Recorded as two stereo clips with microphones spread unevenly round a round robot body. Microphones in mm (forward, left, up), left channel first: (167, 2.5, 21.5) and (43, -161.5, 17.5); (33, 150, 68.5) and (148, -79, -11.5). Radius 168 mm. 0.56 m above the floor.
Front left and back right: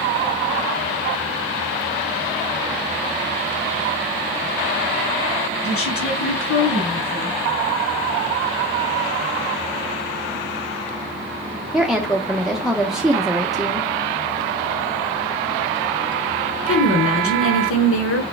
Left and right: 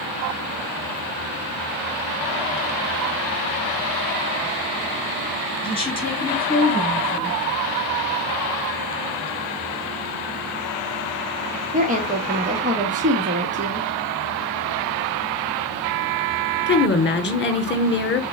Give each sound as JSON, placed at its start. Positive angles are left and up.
{"t": 5.6, "sound": "a woman speaking", "azimuth_deg": 45, "distance_m": 5.5}
{"t": 11.7, "sound": "a woman speaking", "azimuth_deg": -40, "distance_m": 1.2}
{"t": 16.7, "sound": "a woman speaking", "azimuth_deg": 60, "distance_m": 2.0}